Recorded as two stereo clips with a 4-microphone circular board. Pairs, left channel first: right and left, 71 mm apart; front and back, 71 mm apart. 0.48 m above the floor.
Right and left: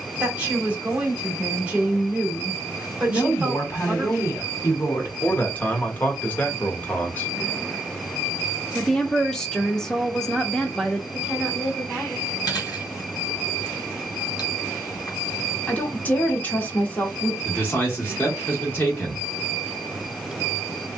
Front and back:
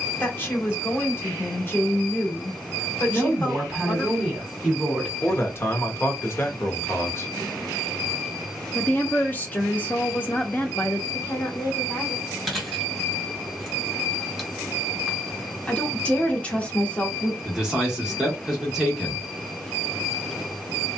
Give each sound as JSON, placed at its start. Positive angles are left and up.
{"t": 0.2, "sound": "a woman speaking", "azimuth_deg": 35, "distance_m": 1.5}
{"t": 3.1, "sound": "a woman speaking", "azimuth_deg": -100, "distance_m": 1.9}
{"t": 5.2, "sound": "a man speaking", "azimuth_deg": -35, "distance_m": 0.9}
{"t": 8.8, "sound": "a woman speaking", "azimuth_deg": -15, "distance_m": 0.7}
{"t": 11.1, "sound": "a woman speaking", "azimuth_deg": 10, "distance_m": 1.5}
{"t": 12.4, "sound": "chewing", "azimuth_deg": -90, "distance_m": 1.9}
{"t": 15.7, "sound": "a woman speaking", "azimuth_deg": -50, "distance_m": 1.1}
{"t": 17.4, "sound": "a man speaking", "azimuth_deg": -110, "distance_m": 1.4}